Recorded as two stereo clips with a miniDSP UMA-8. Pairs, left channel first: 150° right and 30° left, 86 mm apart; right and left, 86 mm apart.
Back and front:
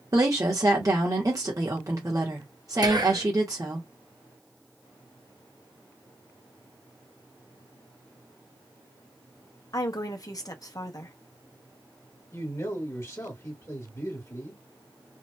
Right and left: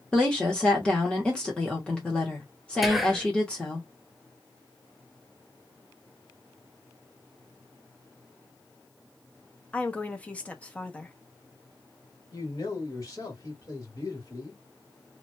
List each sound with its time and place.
0.1 s a woman speaking: 10° right, 0.9 m
2.8 s whispering: 5° left, 0.7 m
9.7 s a woman speaking: 155° right, 0.6 m
12.3 s a man speaking: 115° right, 1.4 m